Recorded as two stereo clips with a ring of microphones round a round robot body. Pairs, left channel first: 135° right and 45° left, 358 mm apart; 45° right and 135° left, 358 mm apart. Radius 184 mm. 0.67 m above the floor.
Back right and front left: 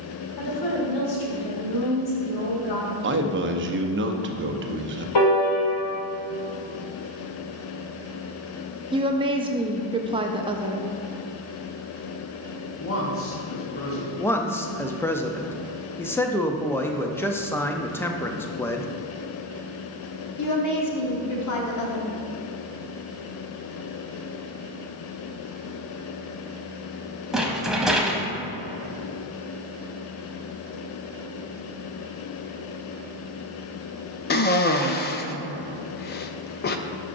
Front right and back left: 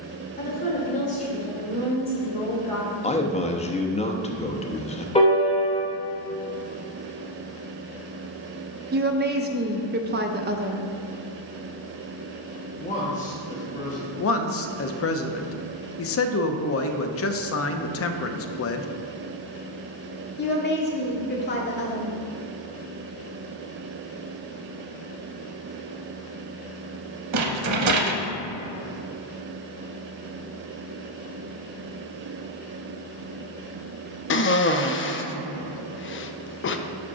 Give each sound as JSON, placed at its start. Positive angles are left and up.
{"t": 0.4, "sound": "a woman speaking", "azimuth_deg": -105, "distance_m": 2.0}
{"t": 3.0, "sound": "a man speaking", "azimuth_deg": 15, "distance_m": 0.7}
{"t": 5.2, "sound": "a piano", "azimuth_deg": -120, "distance_m": 2.0}
{"t": 8.9, "sound": "a woman speaking", "azimuth_deg": 105, "distance_m": 0.6}
{"t": 12.8, "sound": "a man speaking", "azimuth_deg": -105, "distance_m": 1.3}
{"t": 14.2, "sound": "a man speaking", "azimuth_deg": -55, "distance_m": 0.6}
{"t": 20.4, "sound": "a woman speaking", "azimuth_deg": -105, "distance_m": 1.4}
{"t": 27.3, "sound": "a rattle", "azimuth_deg": 135, "distance_m": 0.6}
{"t": 34.3, "sound": "a cough", "azimuth_deg": -85, "distance_m": 0.6}